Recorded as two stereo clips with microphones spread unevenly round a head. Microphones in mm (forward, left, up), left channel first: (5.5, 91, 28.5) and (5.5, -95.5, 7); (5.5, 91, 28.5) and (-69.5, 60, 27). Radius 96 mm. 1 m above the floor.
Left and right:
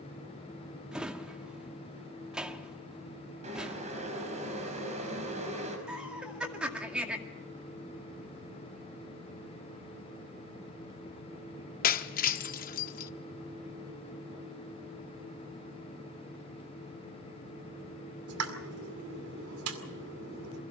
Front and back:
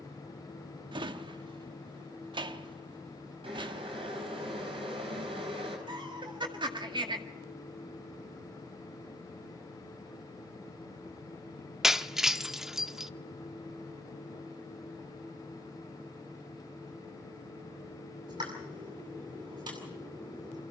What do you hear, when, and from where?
0.9 s a drawer: 175° right, 1.0 m
3.4 s boiling: 145° right, 4.5 m
5.9 s laughter: 175° right, 2 m
11.8 s breaking glass: 120° left, 0.7 m
18.3 s a pop: 100° right, 2.5 m